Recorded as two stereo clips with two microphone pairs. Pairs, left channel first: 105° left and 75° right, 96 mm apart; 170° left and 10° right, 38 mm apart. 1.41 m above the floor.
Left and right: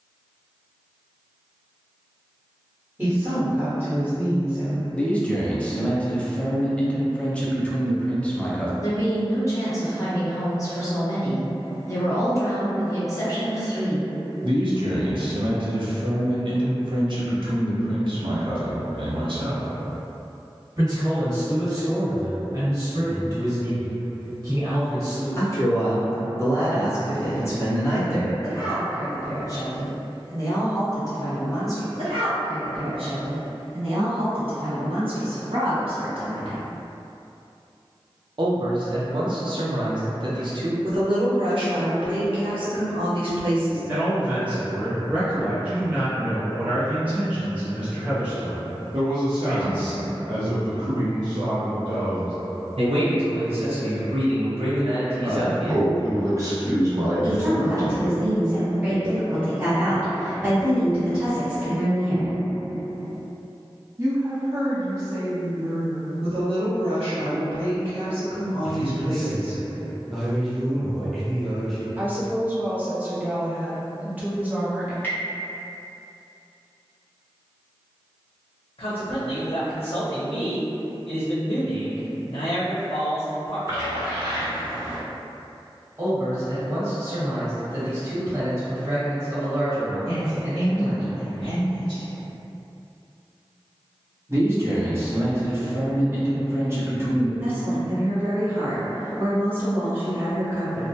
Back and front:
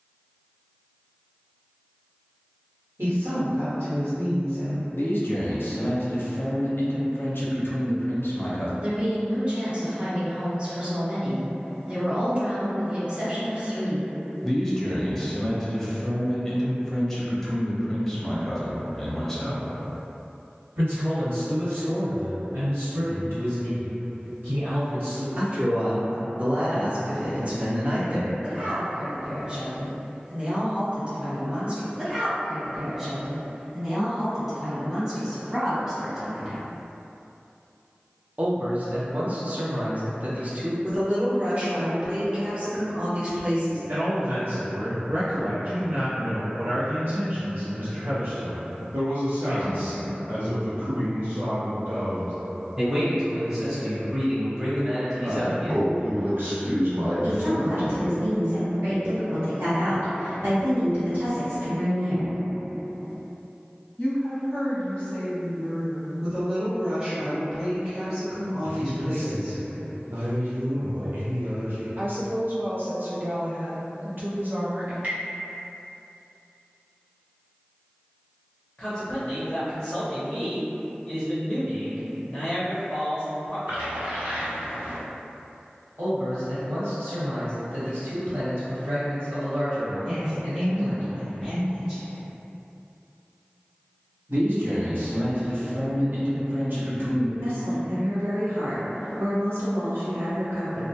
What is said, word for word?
He sung up to his theme music. These journeys cemented a firm, intimate friendship between the prince, Margot. There being no chance of finding homes for so many, they were all drowned with the exception of three. These journeys cemented a firm, intimate friendship between the prince, Margot, and Marcel. Prince Colin stood with Storm and Spriggan to his knee. King Alfred stood... After a while, the lad asked if they could spend the night there. Look out! Cried the parrot, shouting, and they all halted to find a monstrous... Look out! Cried the parrot, shouting, and they all halted to find a monstrous frog start jumping out. Olbers at once surmised that these two... With a little brush, I will paint capsicum on these places. At all events, Edward, recollect you do not know what are the intentions of Mister Heatherstone. There was a sound, as of the cooing song of doves. They waited till the necessity of breathing would bring the manatees I out again. I hope you will excuse my he difficulty. He sung up to his theme music with great difficulty got out, by clinging to the tussocks that grew near. You have heard you say in the Uriel, with a little brush I will paint capsicum on if these places. Insist, neither you nor any other king. I suppose well, said Sir Galahad, and took his armor and... Consequently, without consulting me, it has been new named Niagara Falls Park. Olbers at once surmised that these two planets were fragments of a larger orb. Yes, in England, like Greenwich. These journeys cemented a firm, intimate friendship between the... Nestling in her very heart, where most of all she had her company.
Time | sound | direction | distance
3.0 | a woman speaking | 10° right | 1.2 m
4.9 | a man speaking | 175° right | 0.5 m
8.8 | a woman speaking | 45° left | 0.8 m
14.4 | a man speaking | 105° right | 0.6 m
20.8 | a man speaking | 20° right | 1.4 m
25.4 | a man speaking | 40° left | 0.9 m
28.4 | a woman speaking | 50° left | 0.8 m
32.0 | a woman speaking | 85° right | 1.1 m
38.4 | a man speaking | 50° right | 0.6 m
40.8 | a woman speaking | 65° right | 0.9 m
43.9 | a man speaking | straight ahead | 0.7 m
48.9 | a man speaking | 35° right | 0.7 m
52.8 | a man speaking | 85° right | 0.9 m
55.2 | a man speaking | 25° right | 0.8 m
57.2 | a woman speaking | 5° right | 1.4 m
64.0 | a woman speaking | 115° right | 0.6 m
66.2 | a woman speaking | 75° right | 0.9 m
68.6 | a man speaking | 15° left | 0.7 m
72.0 | a woman speaking | 5° right | 0.7 m
75.0 | tapping | 35° left | 0.9 m
78.8 | a man speaking | 90° left | 0.6 m
83.7 | a splash | 25° right | 1.6 m
86.0 | a man speaking | 10° right | 1.4 m
90.0 | a woman speaking | 65° left | 0.9 m
94.3 | a man speaking | 15° right | 0.9 m
97.4 | a woman speaking | 10° right | 0.9 m